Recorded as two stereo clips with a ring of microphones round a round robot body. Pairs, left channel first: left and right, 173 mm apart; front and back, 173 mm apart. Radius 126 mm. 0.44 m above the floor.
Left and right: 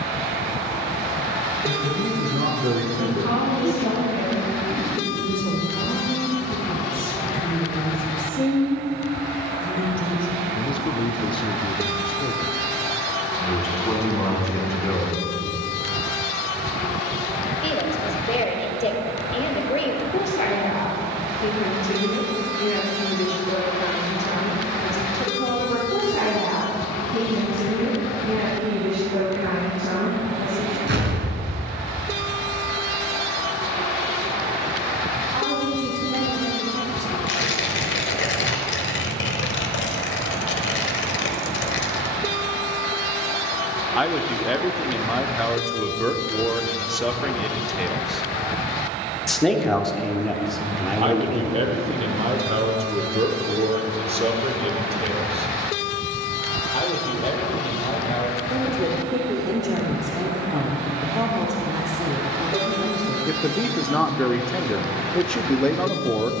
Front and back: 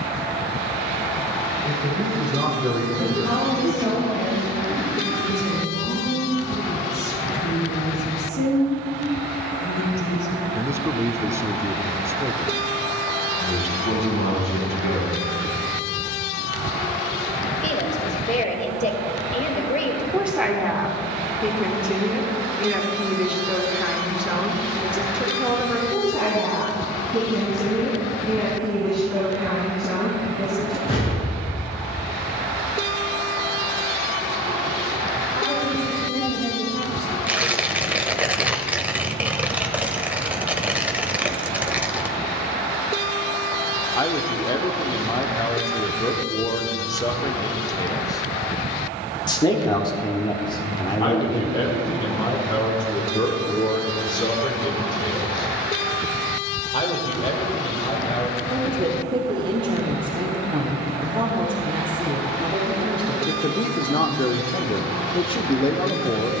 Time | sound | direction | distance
1.6 | a man speaking | 90° right | 2.5 m
3.0 | a woman speaking | 90° right | 4 m
5.1 | a woman speaking | 30° left | 4 m
10.6 | a man speaking | 120° left | 0.8 m
13.4 | a man speaking | 15° left | 4.5 m
17.6 | a woman speaking | 40° left | 2.0 m
20.1 | a woman speaking | 100° left | 1.6 m
25.9 | a woman speaking | 90° right | 4 m
30.9 | an explosion | 70° right | 1.3 m
35.3 | a woman speaking | 45° right | 3.5 m
37.3 | tearing paper | 100° left | 1.0 m
44.0 | a man speaking | 5° right | 0.7 m
49.3 | a man speaking | 5° left | 1.3 m
51.0 | a man speaking | 55° right | 1.4 m
56.7 | a man speaking | 45° left | 2 m
58.5 | a woman speaking | 140° right | 1.2 m
63.3 | a man speaking | 10° left | 0.9 m